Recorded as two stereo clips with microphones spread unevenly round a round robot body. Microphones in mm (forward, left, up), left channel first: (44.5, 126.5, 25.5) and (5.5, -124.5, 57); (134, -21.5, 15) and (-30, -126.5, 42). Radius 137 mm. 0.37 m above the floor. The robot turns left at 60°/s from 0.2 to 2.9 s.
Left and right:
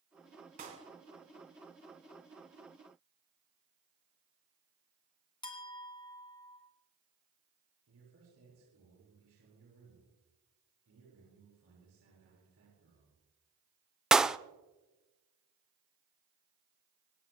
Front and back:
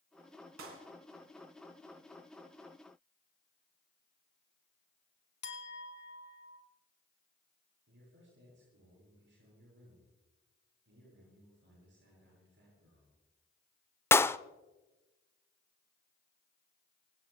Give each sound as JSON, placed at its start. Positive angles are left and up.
{"t": 0.6, "sound": "a clap", "azimuth_deg": -160, "distance_m": 3.5}
{"t": 5.4, "sound": "a clink", "azimuth_deg": 10, "distance_m": 3.0}
{"t": 7.9, "sound": "a man speaking", "azimuth_deg": -130, "distance_m": 9.0}
{"t": 14.1, "sound": "a clap", "azimuth_deg": 0, "distance_m": 0.6}